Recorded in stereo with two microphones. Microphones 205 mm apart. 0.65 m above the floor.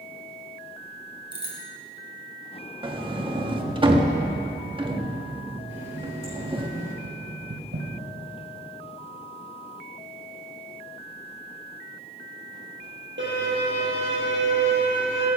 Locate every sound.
1.3 s a bicycle bell: 25° left (ahead or behind), 4 m
2.8 s a sliding door: 25° right (ahead or behind), 1.3 m
5.7 s a running tap: 70° right (ahead or behind), 7 m
7.0 s knocking: 60° right (ahead or behind), 3.5 m
13.2 s a violin: 65° right (ahead or behind), 6 m